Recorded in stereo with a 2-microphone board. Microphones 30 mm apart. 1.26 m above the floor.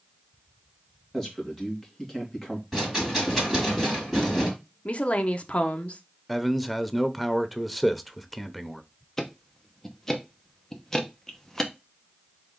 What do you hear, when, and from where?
1.1 s a man speaking: 10° left (ahead or behind), 2 m
2.7 s a rattle: 5° right (ahead or behind), 3.5 m
4.8 s a woman speaking: 45° left (ahead or behind), 0.7 m
6.3 s a man speaking: centre (ahead or behind), 0.5 m
9.2 s ticking: 15° left (ahead or behind), 0.8 m